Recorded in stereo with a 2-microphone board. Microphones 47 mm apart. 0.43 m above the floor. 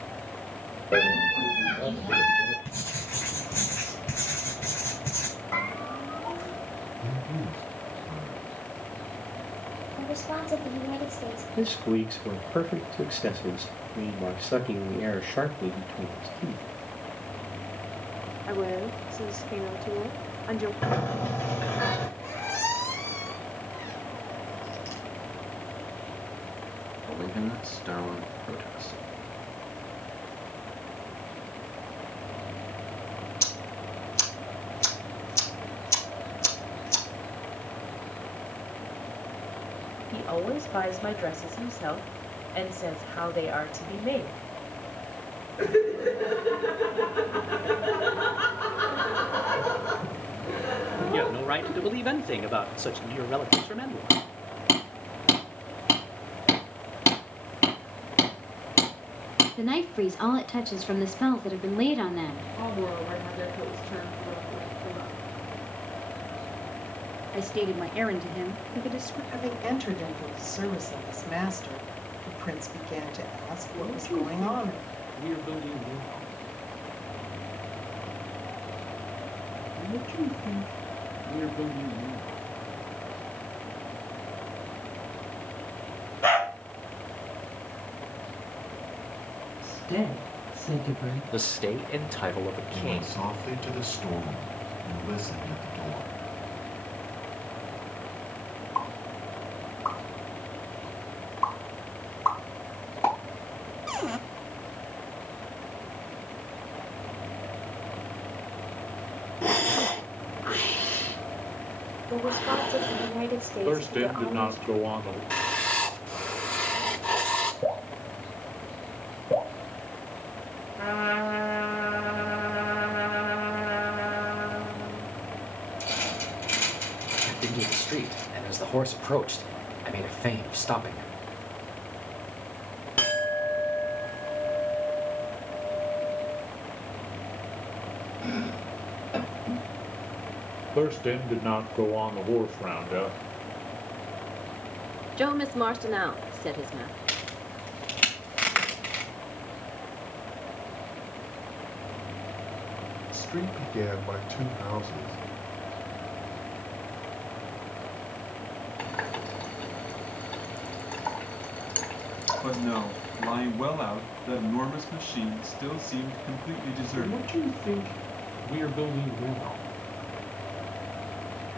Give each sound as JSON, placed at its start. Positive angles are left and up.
{"t": 0.9, "sound": "a scream", "side_deg": 35, "distance_m": 1.6}
{"t": 2.6, "sound": "writing", "side_deg": 70, "distance_m": 4.5}
{"t": 5.5, "sound": "a bell", "side_deg": 70, "distance_m": 4.5}
{"t": 7.0, "sound": "a man speaking", "side_deg": -60, "distance_m": 1.4}
{"t": 10.0, "sound": "a woman speaking", "side_deg": 80, "distance_m": 7.0}
{"t": 11.6, "sound": "a man speaking", "side_deg": 30, "distance_m": 2.5}
{"t": 18.5, "sound": "a woman speaking", "side_deg": 20, "distance_m": 0.8}
{"t": 20.8, "sound": "a sliding door", "side_deg": 55, "distance_m": 1.3}
{"t": 22.2, "sound": "a squeak", "side_deg": 75, "distance_m": 5.5}
{"t": 27.1, "sound": "a man speaking", "side_deg": 25, "distance_m": 2.5}
{"t": 33.4, "sound": "ticking", "side_deg": 80, "distance_m": 2.5}
{"t": 40.1, "sound": "a woman speaking", "side_deg": 60, "distance_m": 2.0}
{"t": 45.6, "sound": "laughter", "side_deg": 60, "distance_m": 4.5}
{"t": 51.1, "sound": "a man speaking", "side_deg": 30, "distance_m": 0.8}
{"t": 53.5, "sound": "hammering", "side_deg": 85, "distance_m": 7.0}
{"t": 59.6, "sound": "a woman speaking", "side_deg": 25, "distance_m": 1.1}
{"t": 62.6, "sound": "a woman speaking", "side_deg": 75, "distance_m": 5.0}
{"t": 67.3, "sound": "a woman speaking", "side_deg": -20, "distance_m": 0.7}
{"t": 69.3, "sound": "a woman speaking", "side_deg": 10, "distance_m": 2.5}
{"t": 73.7, "sound": "a man speaking", "side_deg": 30, "distance_m": 1.4}
{"t": 79.8, "sound": "a man speaking", "side_deg": 60, "distance_m": 6.0}
{"t": 86.2, "sound": "a dog barking", "side_deg": 70, "distance_m": 4.0}
{"t": 89.6, "sound": "a woman speaking", "side_deg": 55, "distance_m": 4.5}
{"t": 91.3, "sound": "a man speaking", "side_deg": 30, "distance_m": 1.0}
{"t": 92.7, "sound": "a man speaking", "side_deg": 45, "distance_m": 4.0}
{"t": 98.8, "sound": "a pop", "side_deg": 65, "distance_m": 4.5}
{"t": 103.9, "sound": "a cupboard door", "side_deg": -10, "distance_m": 0.8}
{"t": 109.4, "sound": "breathing", "side_deg": 50, "distance_m": 0.8}
{"t": 112.1, "sound": "a woman speaking", "side_deg": -50, "distance_m": 1.3}
{"t": 113.7, "sound": "a man speaking", "side_deg": -20, "distance_m": 1.4}
{"t": 115.3, "sound": "writing", "side_deg": 30, "distance_m": 1.2}
{"t": 117.6, "sound": "dripping", "side_deg": 80, "distance_m": 5.5}
{"t": 120.8, "sound": "a trumpet", "side_deg": 60, "distance_m": 6.5}
{"t": 125.8, "sound": "a rattle", "side_deg": 50, "distance_m": 1.3}
{"t": 127.3, "sound": "a man speaking", "side_deg": 40, "distance_m": 1.7}
{"t": 133.0, "sound": "a clink", "side_deg": 35, "distance_m": 0.8}
{"t": 138.2, "sound": "chopping", "side_deg": 25, "distance_m": 2.5}
{"t": 140.8, "sound": "a man speaking", "side_deg": 20, "distance_m": 1.1}
{"t": 145.2, "sound": "a woman speaking", "side_deg": -25, "distance_m": 0.8}
{"t": 147.1, "sound": "a crack", "side_deg": 35, "distance_m": 2.5}
{"t": 153.1, "sound": "a man speaking", "side_deg": 35, "distance_m": 1.6}
{"t": 158.8, "sound": "a running tap", "side_deg": 40, "distance_m": 1.4}
{"t": 162.4, "sound": "a man speaking", "side_deg": 40, "distance_m": 3.0}
{"t": 167.0, "sound": "a man speaking", "side_deg": 50, "distance_m": 2.0}